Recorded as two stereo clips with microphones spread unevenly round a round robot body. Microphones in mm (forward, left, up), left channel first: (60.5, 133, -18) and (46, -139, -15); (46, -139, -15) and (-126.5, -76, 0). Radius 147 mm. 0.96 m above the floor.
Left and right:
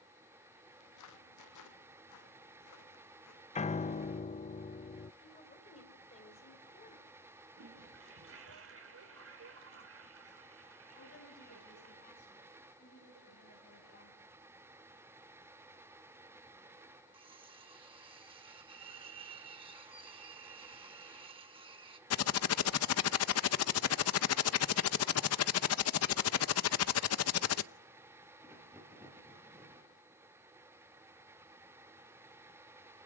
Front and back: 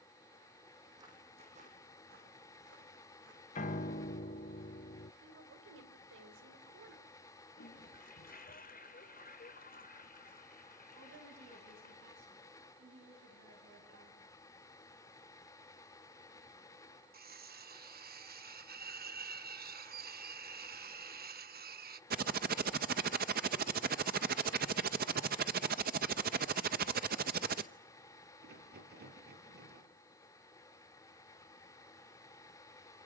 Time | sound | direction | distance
0.8 | footsteps | 80° left | 2.5 m
3.5 | a piano | 25° left | 0.6 m
5.2 | a woman speaking | 155° left | 4 m
7.6 | a toilet flushing | 55° right | 4 m
10.9 | a woman speaking | 145° left | 7.5 m
17.1 | cutlery clinking | 165° right | 1.0 m
22.1 | typing on a keyboard | 115° left | 0.7 m
28.4 | a rattle | 175° right | 6 m